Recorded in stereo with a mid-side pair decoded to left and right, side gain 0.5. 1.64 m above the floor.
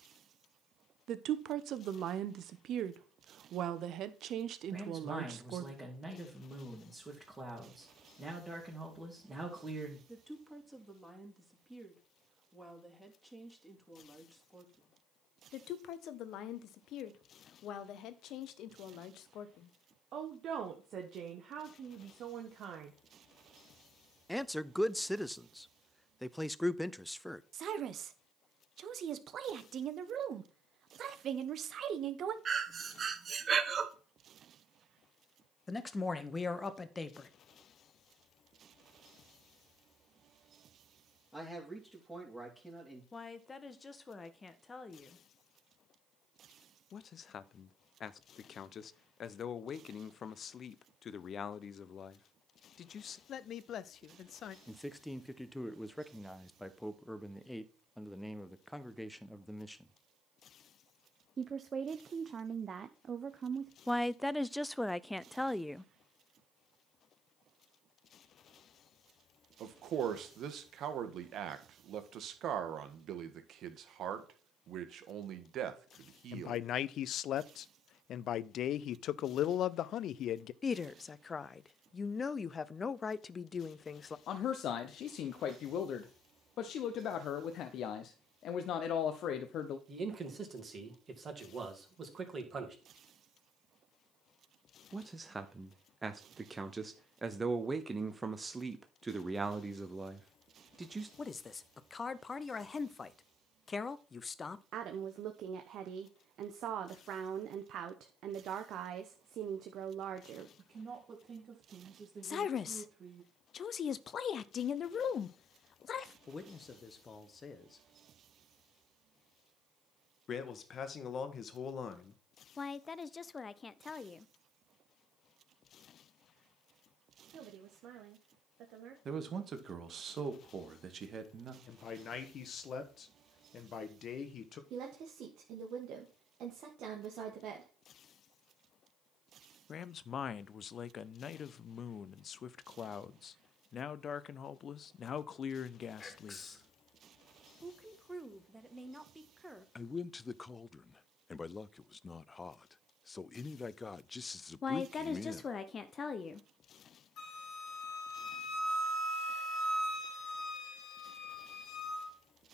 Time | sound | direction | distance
1.1 | a woman speaking | 65° right | 0.9 m
4.7 | a man speaking | 20° right | 2.5 m
10.1 | a woman speaking | 10° right | 2.5 m
15.5 | a woman speaking | 70° left | 1.1 m
20.1 | a woman speaking | 60° right | 1.2 m
24.3 | a man speaking | 5° left | 0.6 m
27.5 | a woman speaking | 55° right | 1.1 m
32.5 | breathing | 40° right | 1.0 m
35.7 | a man speaking | 25° left | 1.3 m
41.3 | a man speaking | 10° right | 2.5 m
43.1 | a woman speaking | 25° left | 1.4 m
46.9 | a man speaking | 50° left | 0.7 m
53.3 | a man speaking | 60° left | 0.6 m
54.7 | a man speaking | 5° left | 1.0 m
61.4 | a woman speaking | 40° right | 0.7 m
63.9 | a woman speaking | 5° left | 0.5 m
69.6 | a man speaking | 60° right | 1.4 m
76.3 | a man speaking | 65° left | 0.5 m
80.6 | a woman speaking | 35° left | 0.6 m
84.3 | a man speaking | 60° left | 0.8 m
89.9 | a man speaking | 35° right | 2.5 m
94.9 | a man speaking | 20° right | 0.9 m
101.2 | a man speaking | 30° left | 0.7 m
104.7 | a woman speaking | 65° right | 0.9 m
110.6 | a woman speaking | 45° right | 2.0 m
112.2 | a woman speaking | 50° left | 0.6 m
116.3 | a man speaking | 35° left | 1.2 m
120.3 | a man speaking | 50° left | 1.5 m
122.6 | a woman speaking | 30° left | 0.6 m
127.3 | a woman speaking | 70° right | 1.5 m
129.1 | a man speaking | 45° right | 1.5 m
131.7 | a man speaking | 55° left | 1.3 m
134.7 | a woman speaking | 65° right | 1.5 m
139.7 | a man speaking | 50° left | 0.6 m
146.0 | whispering | 35° left | 2 m
147.6 | a woman speaking | 10° right | 1.5 m
149.8 | a man speaking | 25° left | 0.5 m
154.6 | a woman speaking | 40° left | 0.8 m
157.2 | a flute | 60° left | 2 m